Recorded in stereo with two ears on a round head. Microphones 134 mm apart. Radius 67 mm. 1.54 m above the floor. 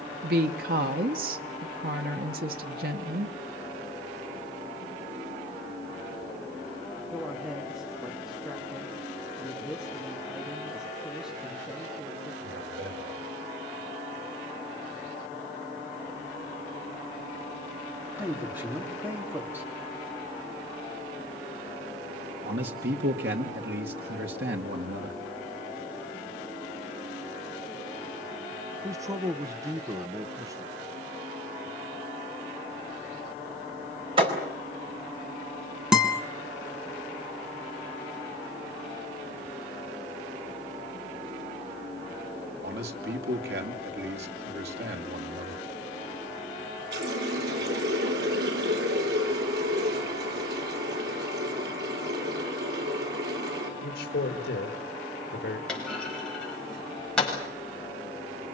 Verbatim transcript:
Because, the coroner insisted gently. Go ahead, like distracted. With this, the item is finished and ready for a quick test. How you finishing up? Playing folks. Honest people can, at least, understand one another. Whose trouble was deeper and more personal? Honest people can, at least, understand one another. Which Ford did, the very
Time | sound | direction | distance
0.2 | a woman speaking | 70° right (ahead or behind) | 1.3 m
7.0 | a man speaking | 5° right (ahead or behind) | 3 m
12.4 | a man speaking | 85° right | 5 m
18.2 | a man speaking | 10° right (ahead or behind) | 4 m
22.4 | a man speaking | 85° right | 2 m
28.8 | a man speaking | 20° right (ahead or behind) | 1.0 m
34.2 | a thud | 35° right (ahead or behind) | 4 m
35.9 | a guitar | 5° right (ahead or behind) | 3 m
42.6 | a man speaking | 80° right | 2.5 m
46.9 | a running tap | 80° right | 3.5 m
53.8 | a man speaking | 70° left (ahead or behind) | 2.5 m
55.7 | a clunk | 5° left (ahead or behind) | 7.5 m